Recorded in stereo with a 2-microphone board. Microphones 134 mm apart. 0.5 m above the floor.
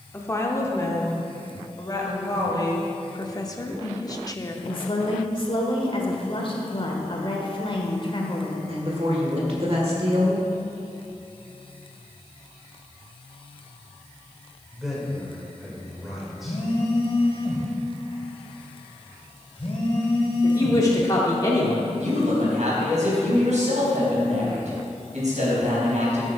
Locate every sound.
0.1 s a woman speaking: 20° left (ahead or behind), 1.2 m; by 2.8 s 30° left (ahead or behind), 3 m
3.1 s a woman speaking: 30° left (ahead or behind), 0.8 m
4.7 s a woman speaking: 45° left (ahead or behind), 1.7 m
8.7 s a woman speaking: 50° right (ahead or behind), 1.7 m
14.7 s a man speaking: centre (ahead or behind), 2.0 m
16.4 s a phone buzzing: 45° left (ahead or behind), 2.5 m
20.4 s a woman speaking: 30° left (ahead or behind), 1.2 m
22.0 s a man speaking: 70° right (ahead or behind), 3.5 m